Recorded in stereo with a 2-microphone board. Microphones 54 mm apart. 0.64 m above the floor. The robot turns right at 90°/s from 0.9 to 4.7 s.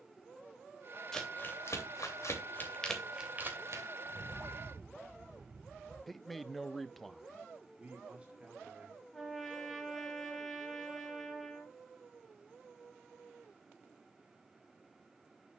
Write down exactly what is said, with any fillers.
Pete made no reply. We must counteract.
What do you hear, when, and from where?
1.1 s crumpling: 10° left (ahead or behind), 2.5 m; by 3.9 s 70° right (ahead or behind), 2.5 m
4.0 s a rattle: 120° right, 3 m; by 6.0 s 65° right, 3 m
6.1 s a man speaking: centre (ahead or behind), 0.5 m
7.8 s a man speaking: 25° right (ahead or behind), 2 m
9.1 s a trumpet: centre (ahead or behind), 6.5 m